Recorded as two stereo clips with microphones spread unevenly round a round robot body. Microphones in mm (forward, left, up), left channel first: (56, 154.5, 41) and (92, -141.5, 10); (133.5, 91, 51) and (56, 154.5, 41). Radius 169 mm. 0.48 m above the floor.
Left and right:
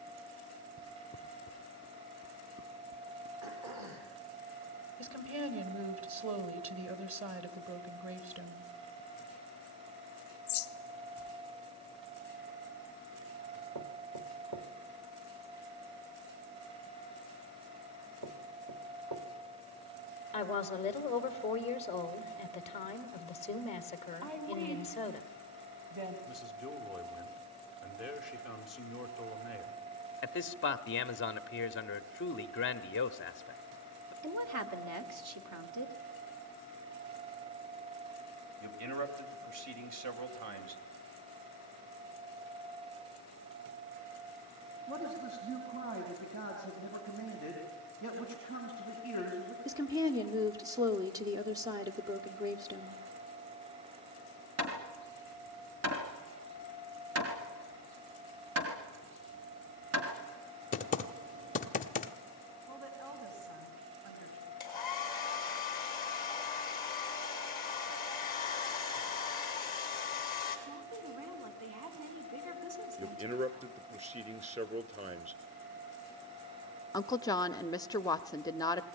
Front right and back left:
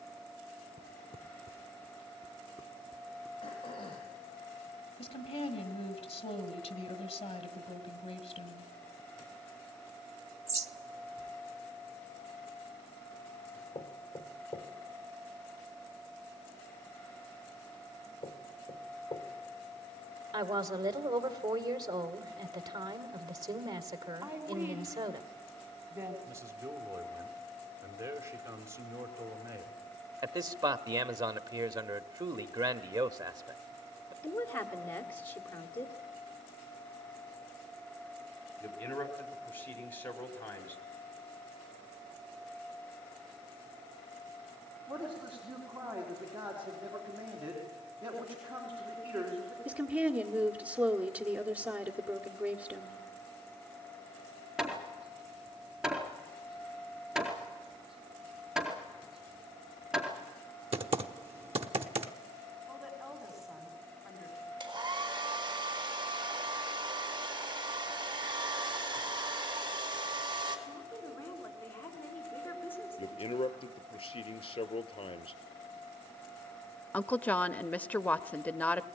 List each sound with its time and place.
0.8 s footsteps: 165° left, 3 m; by 3.3 s 120° right, 1.4 m
3.4 s throat clearing: 60° right, 6 m
5.0 s a woman speaking: 40° right, 2 m
10.5 s a bird: 150° left, 1.1 m
13.8 s knocking: 75° right, 1.9 m
20.3 s a woman speaking: 170° left, 1.9 m
24.2 s a woman speaking: 155° right, 2.5 m
26.3 s a man speaking: 170° right, 2.5 m
30.2 s a man speaking: 145° left, 1.0 m
34.2 s a woman speaking: 95° right, 2 m
38.6 s a man speaking: 95° right, 3 m
44.9 s a man speaking: 150° right, 4 m
49.6 s a woman speaking: 155° right, 1.5 m
54.6 s hammering: 130° right, 4 m
60.7 s typing on a keyboard: 170° left, 0.8 m
62.7 s a woman speaking: 130° right, 4 m
64.6 s a hair dryer: straight behind, 4 m
70.7 s a woman speaking: 100° right, 4 m
73.0 s a man speaking: 20° right, 1.9 m
76.9 s a woman speaking: 25° left, 0.7 m